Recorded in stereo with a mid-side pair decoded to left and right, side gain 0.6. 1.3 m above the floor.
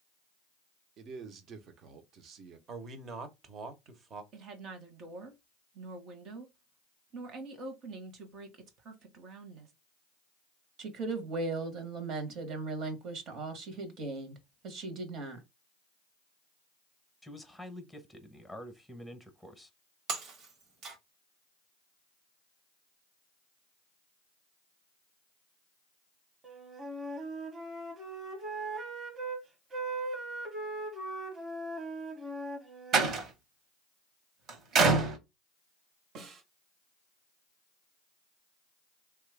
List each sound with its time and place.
1.0 s a man speaking: 55° right, 0.8 m
2.7 s a man speaking: 45° right, 0.9 m
4.3 s a woman speaking: 55° right, 1.1 m
10.8 s a woman speaking: 60° right, 1.1 m
17.2 s a man speaking: 5° right, 0.9 m
20.1 s breaking glass: 60° right, 1.1 m
26.4 s a flute: 35° right, 1.0 m
32.9 s a door slam: 50° right, 1.0 m
36.1 s a snare drum: 70° right, 1.2 m